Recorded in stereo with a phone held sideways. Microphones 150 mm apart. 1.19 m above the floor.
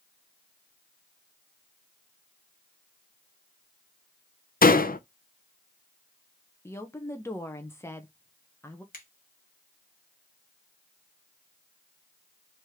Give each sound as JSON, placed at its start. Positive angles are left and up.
{"t": 4.6, "sound": "a door slam", "side_deg": 70, "distance_m": 0.5}
{"t": 6.7, "sound": "a woman speaking", "side_deg": 15, "distance_m": 0.8}
{"t": 8.9, "sound": "a finger snap", "side_deg": 65, "distance_m": 2.0}